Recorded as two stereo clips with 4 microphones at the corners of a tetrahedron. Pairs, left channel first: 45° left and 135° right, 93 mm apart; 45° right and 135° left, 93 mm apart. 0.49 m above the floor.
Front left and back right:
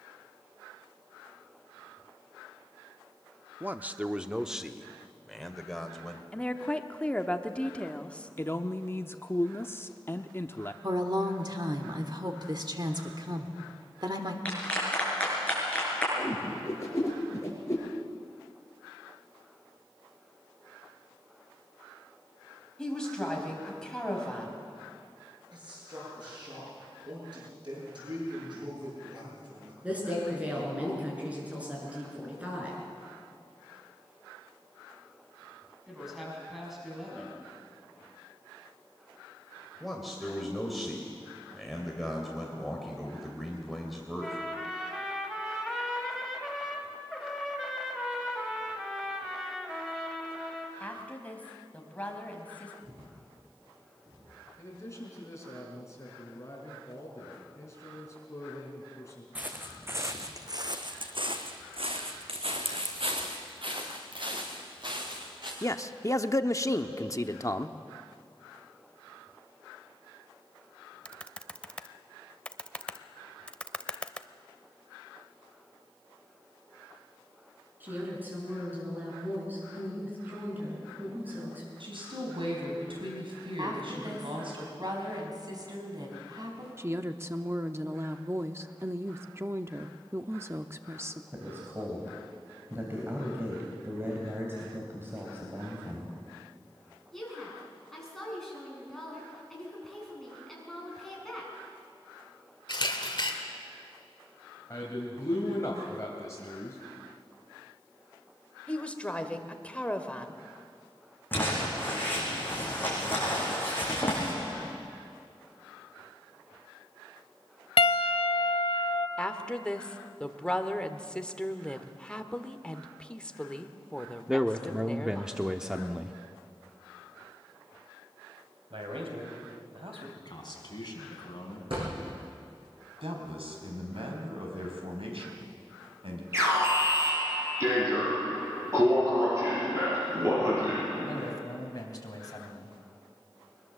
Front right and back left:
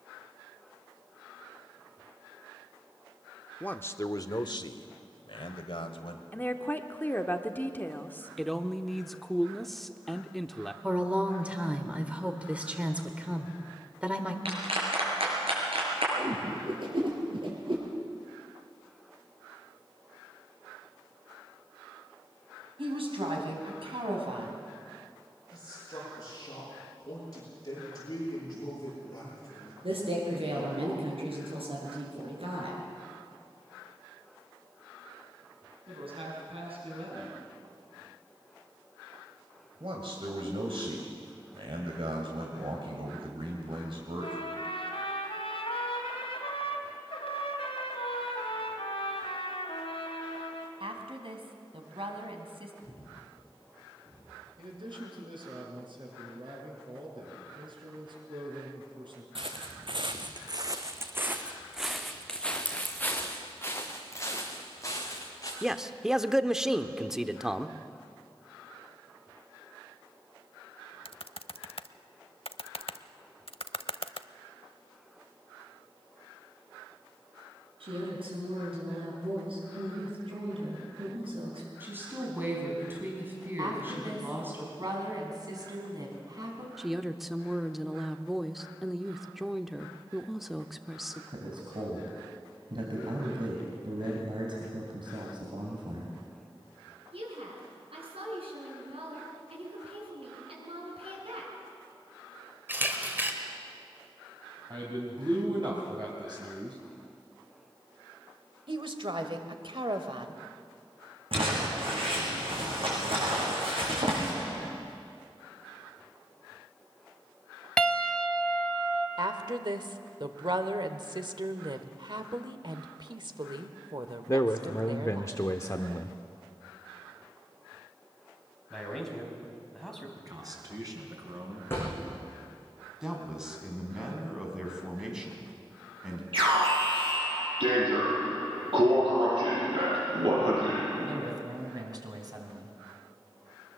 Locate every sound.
3.6 s a man speaking: 100° right, 0.7 m; by 6.2 s 40° right, 1.9 m
6.3 s a woman speaking: 15° right, 1.0 m
8.4 s a man speaking: 40° left, 0.8 m
10.8 s a woman speaking: 155° right, 1.6 m
14.4 s a clap: 120° left, 6 m
16.2 s a whoosh: 105° left, 5 m
22.8 s a woman speaking: 125° left, 4 m
25.5 s a man speaking: 95° right, 9 m
29.8 s a woman speaking: 150° left, 6.5 m
35.9 s a man speaking: 135° left, 5 m
39.8 s a man speaking: 135° left, 2.5 m
44.2 s a trumpet: 50° right, 2.5 m
50.8 s a woman speaking: 120° left, 3 m
52.8 s breathing: 105° right, 7.5 m
54.6 s a man speaking: 105° left, 5.5 m
59.4 s footsteps: 150° left, 2 m; by 65.5 s 95° right, 4.5 m
65.6 s a man speaking: 55° left, 0.8 m
71.0 s typing on a keyboard: 35° right, 0.6 m
77.8 s a woman speaking: 155° left, 7.5 m
81.8 s a woman speaking: 160° right, 4.5 m
83.6 s a woman speaking: straight behind, 4.5 m
86.8 s a woman speaking: 140° right, 0.7 m
91.3 s a man speaking: 160° left, 3 m
97.1 s a woman speaking: 130° left, 6 m
102.7 s a camera shutter: 70° left, 2 m
104.7 s a man speaking: 100° left, 3 m
108.7 s a woman speaking: 120° left, 1.5 m
111.3 s crumpling: 115° left, 6.5 m
117.8 s a piano: 35° left, 1.1 m
119.2 s a woman speaking: 120° left, 1.2 m
124.3 s a man speaking: 55° right, 0.8 m
128.7 s a man speaking: 130° right, 4 m
130.2 s a man speaking: 85° left, 4.5 m
131.7 s a thud: 110° right, 9 m
133.0 s a man speaking: 140° right, 4 m
136.3 s an alarm: 165° left, 10 m
141.0 s a man speaking: 90° left, 3.5 m